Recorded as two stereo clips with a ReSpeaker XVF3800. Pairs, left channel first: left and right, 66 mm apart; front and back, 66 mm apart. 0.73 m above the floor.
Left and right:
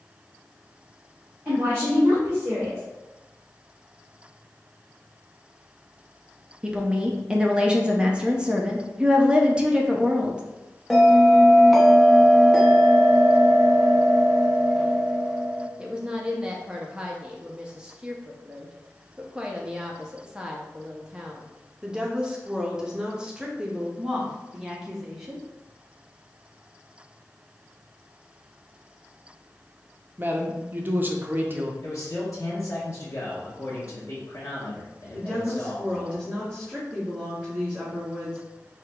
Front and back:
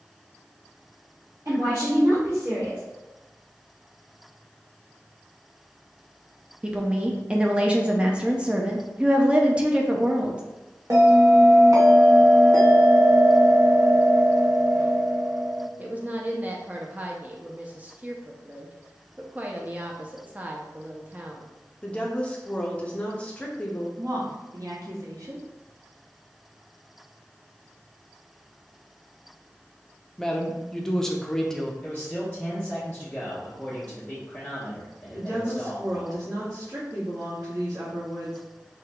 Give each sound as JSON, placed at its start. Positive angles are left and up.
{"t": 1.4, "sound": "a woman speaking", "azimuth_deg": -140, "distance_m": 1.9}
{"t": 6.6, "sound": "a woman speaking", "azimuth_deg": -140, "distance_m": 0.5}
{"t": 10.9, "sound": "a bell", "azimuth_deg": 180, "distance_m": 0.9}
{"t": 15.8, "sound": "a woman speaking", "azimuth_deg": -150, "distance_m": 0.5}
{"t": 21.8, "sound": "a woman speaking", "azimuth_deg": -35, "distance_m": 0.7}
{"t": 24.0, "sound": "a woman speaking", "azimuth_deg": -170, "distance_m": 1.1}
{"t": 30.2, "sound": "a man speaking", "azimuth_deg": -80, "distance_m": 0.5}
{"t": 31.8, "sound": "a man speaking", "azimuth_deg": 65, "distance_m": 1.0}
{"t": 35.1, "sound": "a woman speaking", "azimuth_deg": -155, "distance_m": 1.3}